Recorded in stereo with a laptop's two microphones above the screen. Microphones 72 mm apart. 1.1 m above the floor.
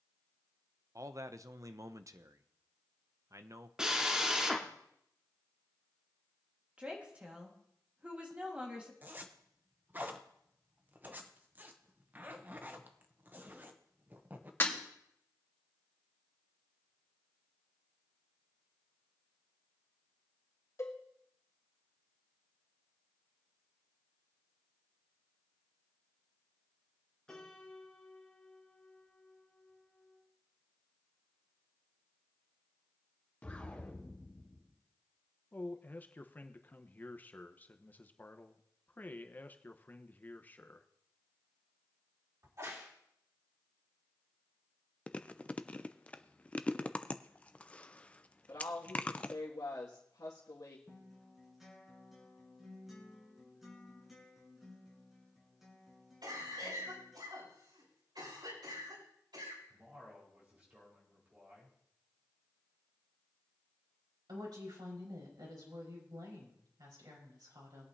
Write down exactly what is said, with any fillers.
All that is only momentary. I know. Drakestail, who was no longer "Oh, ask your friend to come here, sir," said Missus Bartle. "Pray ask your friend here, sir." But all he could say was, huskily, "Tomorrow," was the startling reply. "And what do you find in it that is worthy of blame?" asked Aramis, haughtily.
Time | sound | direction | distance
0.9 | a man speaking | 45° right (ahead or behind) | 0.5 m
3.8 | a drill | 10° right (ahead or behind) | 0.9 m
6.8 | a woman speaking | 15° right (ahead or behind) | 1.7 m
9.0 | a zipper | 25° right (ahead or behind) | 0.8 m
14.6 | breaking glass | 30° left (ahead or behind) | 2.5 m
20.8 | a cowbell | 45° left (ahead or behind) | 3 m
27.3 | a piano | 10° left (ahead or behind) | 2.5 m
33.4 | an explosion | 20° left (ahead or behind) | 4 m
35.5 | a man speaking | 25° left (ahead or behind) | 0.9 m
42.4 | a crack | 45° right (ahead or behind) | 3 m
45.1 | chewing | 15° left (ahead or behind) | 0.5 m
48.5 | a woman speaking | 55° left (ahead or behind) | 2.0 m
50.9 | a guitar | centre (ahead or behind) | 2.5 m
56.2 | a cough | 75° right (ahead or behind) | 7.5 m
59.7 | a man speaking | 25° right (ahead or behind) | 4.5 m
64.3 | a woman speaking | 75° right (ahead or behind) | 5 m